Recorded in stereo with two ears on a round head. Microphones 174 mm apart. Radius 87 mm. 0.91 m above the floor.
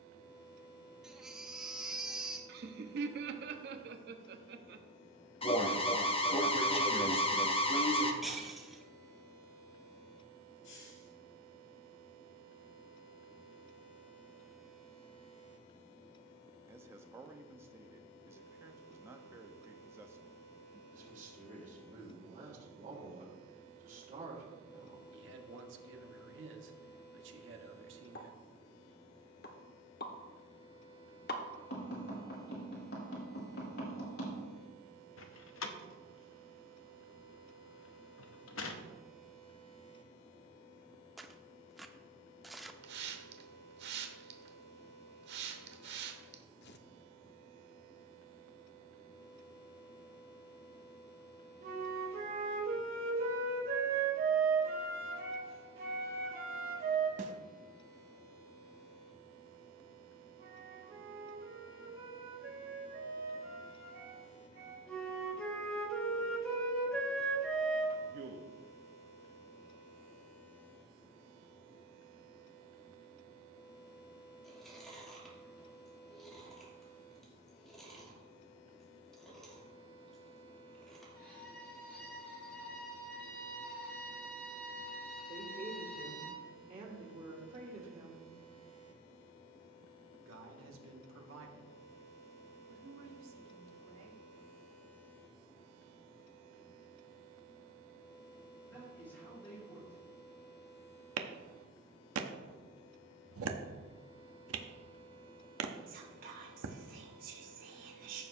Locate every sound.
1.0 s a baby crying: 5° right (ahead or behind), 1.1 m
2.5 s laughter: 55° right (ahead or behind), 0.9 m
5.4 s an alarm: 30° left (ahead or behind), 0.9 m
8.2 s breaking glass: centre (ahead or behind), 1.1 m
10.6 s a hiss: 65° left (ahead or behind), 3.5 m
16.7 s a man speaking: 15° right (ahead or behind), 0.9 m
20.9 s a man speaking: 45° right (ahead or behind), 3.5 m
25.1 s a man speaking: 65° right (ahead or behind), 1.4 m
28.1 s a pop: 50° left (ahead or behind), 1.0 m
31.7 s tapping: 55° left (ahead or behind), 3 m
35.2 s a door slam: 75° left (ahead or behind), 0.9 m
41.2 s tearing paper: centre (ahead or behind), 0.6 m
42.8 s a hiss: 60° right (ahead or behind), 1.1 m
46.6 s tearing paper: 55° left (ahead or behind), 0.6 m
51.6 s a flute: 55° right (ahead or behind), 4 m
57.2 s a snare drum: 40° right (ahead or behind), 0.9 m
60.4 s a flute: 65° right (ahead or behind), 4.5 m
64.9 s a flute: 5° left (ahead or behind), 1.9 m
68.0 s a man speaking: 50° right (ahead or behind), 0.8 m
74.4 s chewing: centre (ahead or behind), 2.5 m
81.2 s a violin: 10° left (ahead or behind), 4.5 m
85.3 s a woman speaking: 30° right (ahead or behind), 3 m
90.1 s a man speaking: 75° right (ahead or behind), 1.8 m
92.7 s a woman speaking: 80° right, 1.7 m
98.6 s a man speaking: 10° left (ahead or behind), 4 m
101.2 s a clap: 85° right, 0.9 m
105.9 s whispering: 45° right (ahead or behind), 2.5 m